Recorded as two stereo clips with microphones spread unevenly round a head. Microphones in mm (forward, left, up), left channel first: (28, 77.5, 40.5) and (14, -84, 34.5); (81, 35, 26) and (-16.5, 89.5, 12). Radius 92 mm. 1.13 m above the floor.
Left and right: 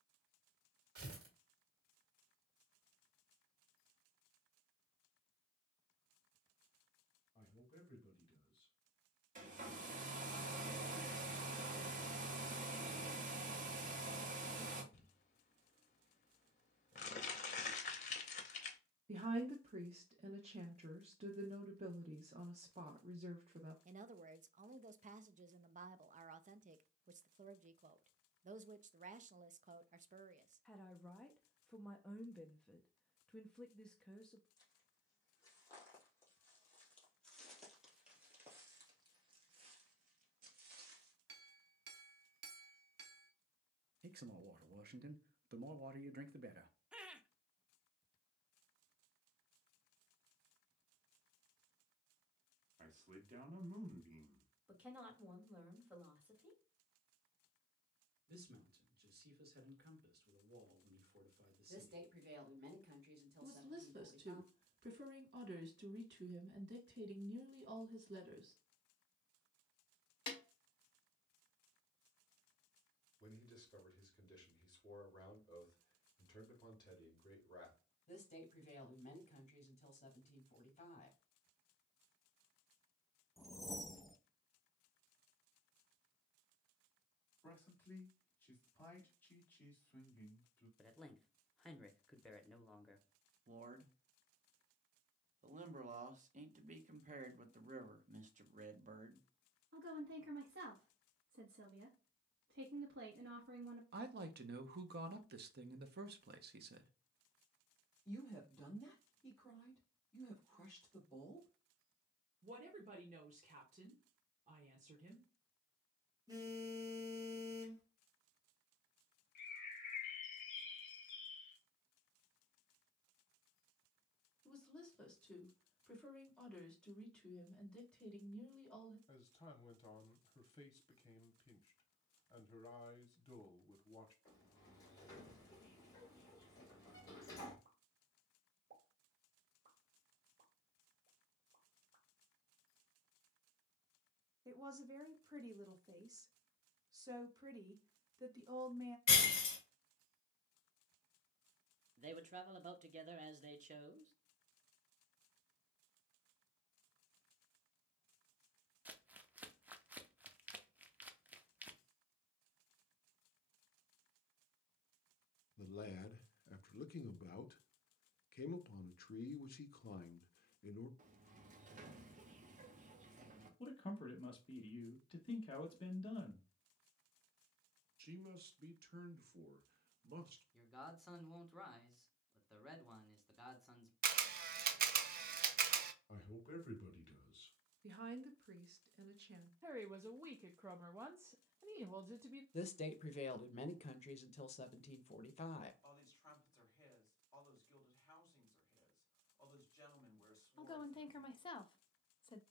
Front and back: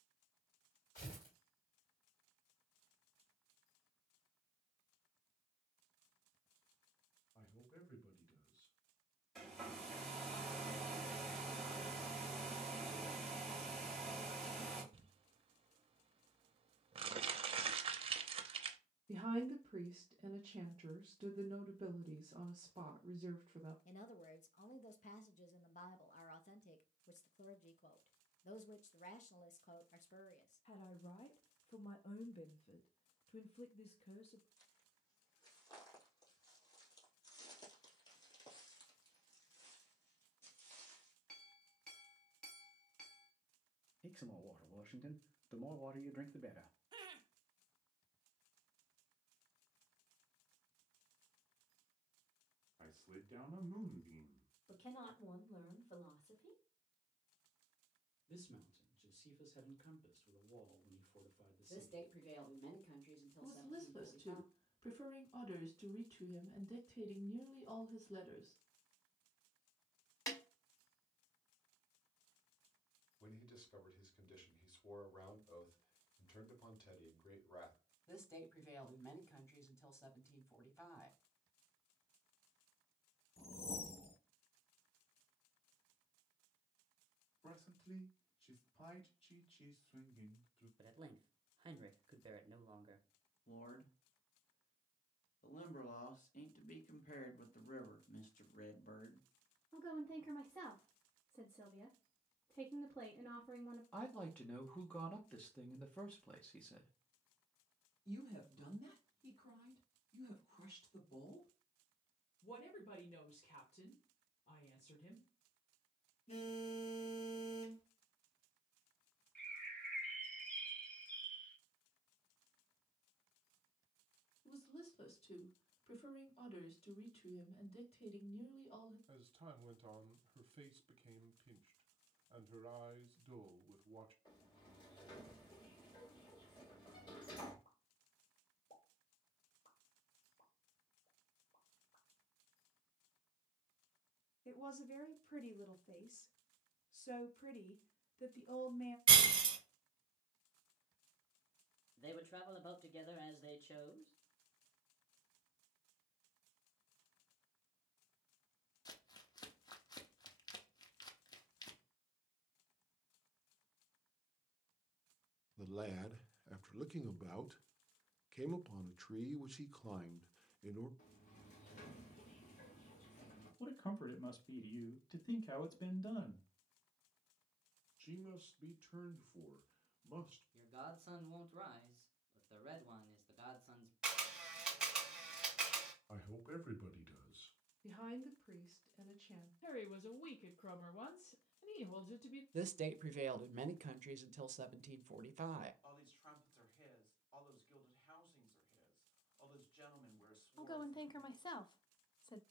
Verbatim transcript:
I hope everybody does. Behind the priest and a chanter stood the notabilities on a spot reserved for them. In other words, only those passages in the Bible are authentic which the clergy quote. Those which the rationalists quote are spurious. Had I right, for my own benefit, to inflict this curse of... Take some more water, Washington. The more water you drink, the better. I slid down a moonbeam. But cannot one learn philosophy? This mountain Josephus had encompassed with a wall when he fortified the city. This date prevailed in many countries until seventeen forty-five. Elizabeth, too, preferring others to read to him and dictating nearly all his letters. When he discovered his condition, he swore a round oath and turned upon Teddy in great wrath. This date prevailed in many countries until seventeen forty-five. Presently, she spied Chi-Chi swinging through... But at length, Heinrich could bear it no longer. Lord, the Limberlost ain't to be compared with the river, Mister Redbird. I'll go and thank her myself, said Sylvia, taking the plate and offering one of... I'd like to know who got up this thing in the first place, he said. You have done that? He cried. You have crushed the bull? What everybody knows, Captain, I answered him. It was Elizabeth, too, preferring others to read to him and dictating nearly all his... As time went on, her face became pinched, and her eyes dull with watching. It was a very pretty little face, so pretty that the old man... They would travel about together as they chose? The lad, after looking about, came upon a tree which he climbed in order... What a comfort it must be to you to think how it's been done. She must be turned for, must. Your godson won't rise, but the red one is the godson's... I hope everybody does. Behind the priest and a chant. Harry was a week at Cromer once, and he holds it to be... This date prevailed in many countries until seventeen forty-five. All these trumpets are his. All those gilded housings are his. All those gentlemen wear swords. I'll go and thank her myself, said...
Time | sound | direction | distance
0.9 | tearing paper | 70° right | 1.9 m
7.3 | a man speaking | 30° left | 2 m
9.3 | a hair dryer | 120° right | 1.2 m
14.9 | crumpling | 125° left | 0.7 m
19.1 | a woman speaking | 150° right | 0.6 m
23.9 | a woman speaking | 55° right | 0.5 m
30.6 | a woman speaking | straight ahead | 0.6 m
34.6 | footsteps | 20° left | 3 m
41.3 | a clink | 105° right | 0.6 m
44.0 | a man speaking | 115° right | 0.7 m
46.9 | laughter | 175° right | 0.5 m
52.8 | a man speaking | 145° right | 1.0 m
54.7 | a woman speaking | 15° right | 2.5 m
58.3 | a man speaking | 75° right | 1.7 m
61.7 | a woman speaking | 80° right | 1.7 m
63.4 | a woman speaking | 100° right | 1.9 m
70.3 | a snare drum | 25° left | 2.5 m
73.2 | a man speaking | 20° left | 3 m
78.1 | a woman speaking | 40° left | 2 m
83.4 | a whoosh | 5° right | 0.8 m
87.4 | a man speaking | 5° left | 2 m
90.8 | a man speaking | 175° left | 0.8 m
93.5 | a man speaking | 55° right | 0.9 m
99.7 | a woman speaking | 105° right | 1.1 m
103.9 | a woman speaking | 115° right | 0.7 m
108.0 | a woman speaking | straight ahead | 2.5 m
112.4 | a woman speaking | 60° right | 1.1 m
116.3 | a phone buzzing | 30° right | 1.3 m
119.3 | a bird | 55° left | 1.2 m
124.5 | a woman speaking | straight ahead | 2.5 m
129.1 | a man speaking | 150° left | 0.8 m
134.2 | a sliding door | 15° left | 3 m
137.7 | a pop | 70° right | 1.9 m
144.4 | a woman speaking | 25° right | 1.0 m
149.1 | breaking glass | 125° left | 1.0 m
152.0 | a man speaking | 105° right | 0.8 m
158.8 | crumpling | 30° right | 0.6 m
165.6 | a man speaking | 65° left | 0.6 m
171.0 | a sliding door | 55° right | 0.8 m
173.6 | a man speaking | 25° left | 0.7 m
178.0 | a man speaking | 130° right | 0.9 m
180.5 | a man speaking | straight behind | 1.2 m
184.0 | a camera shutter | 125° right | 0.5 m
186.1 | a man speaking | 45° left | 1.5 m
187.8 | a woman speaking | 120° right | 0.8 m
189.6 | a woman speaking | 20° right | 0.5 m
192.5 | a woman speaking | 140° left | 0.5 m
195.8 | a woman speaking | 15° left | 2.5 m
200.6 | a woman speaking | 25° left | 0.7 m